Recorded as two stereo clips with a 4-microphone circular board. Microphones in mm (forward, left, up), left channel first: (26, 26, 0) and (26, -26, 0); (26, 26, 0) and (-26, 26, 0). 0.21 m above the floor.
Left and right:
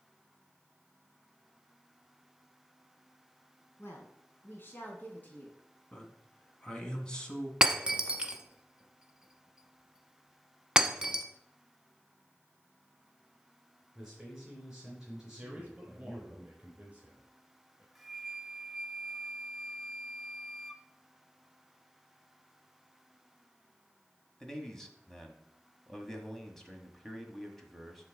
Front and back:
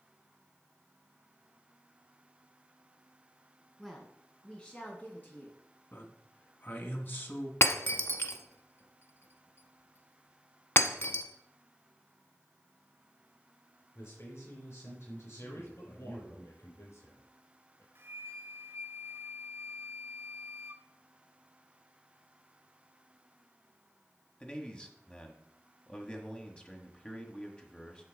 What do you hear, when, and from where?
3.8 s a woman speaking: 85° left, 2.5 m; by 5.6 s 35° left, 2.5 m
5.9 s a man speaking: 20° left, 1.8 m
7.6 s breaking glass: 15° right, 0.8 m
13.9 s a man speaking: 10° right, 3.5 m
15.4 s a man speaking: 20° right, 5 m
17.9 s a flute: straight behind, 0.8 m
24.4 s a man speaking: 20° left, 1.4 m